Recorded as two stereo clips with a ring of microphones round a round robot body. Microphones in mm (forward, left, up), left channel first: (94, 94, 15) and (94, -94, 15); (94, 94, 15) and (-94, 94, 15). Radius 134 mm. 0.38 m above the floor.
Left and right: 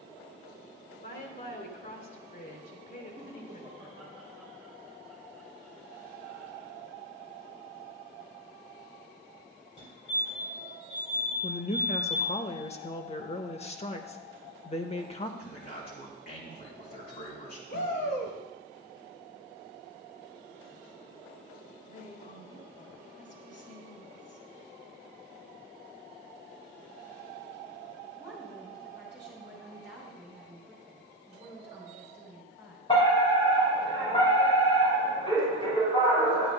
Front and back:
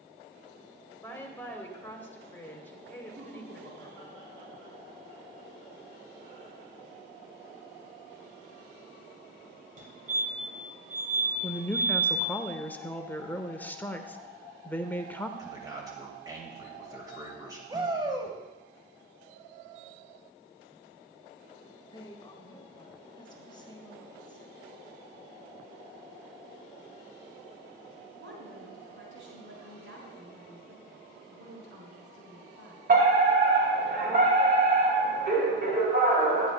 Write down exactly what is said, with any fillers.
By and by we crossed a bridge and created a picnic table. When the Newcastle colliers held their earliest strikes, they made cocktails. The gods were angry with their traders. Ready to move on as we sailed. One moved to the partition where undoubtedly had been football, glued on the Castilian flag.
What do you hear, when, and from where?
1.0 s a woman speaking: 75° left, 2 m
3.2 s laughter: 165° right, 3.5 m
9.8 s a fire alarm: 145° left, 3.5 m
11.4 s a woman speaking: 75° left, 0.9 m
15.4 s a man speaking: 115° left, 2.5 m
17.7 s a shout: 115° left, 1.9 m
21.9 s a woman speaking: 60° left, 2 m
28.1 s a woman speaking: 160° right, 4 m
32.9 s a fire alarm: 160° left, 4.5 m